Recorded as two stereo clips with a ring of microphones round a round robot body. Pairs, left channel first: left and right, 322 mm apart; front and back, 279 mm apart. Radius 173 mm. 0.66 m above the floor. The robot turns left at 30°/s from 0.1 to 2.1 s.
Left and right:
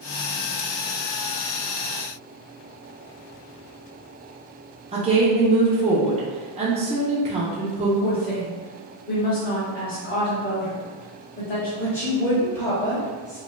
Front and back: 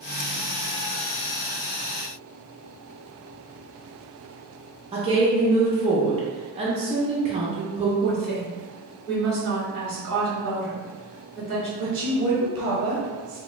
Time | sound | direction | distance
4.9 | a woman speaking | 135° right | 0.5 m
8.0 | a woman speaking | 75° left | 1.7 m
11.8 | a woman speaking | 150° left | 0.8 m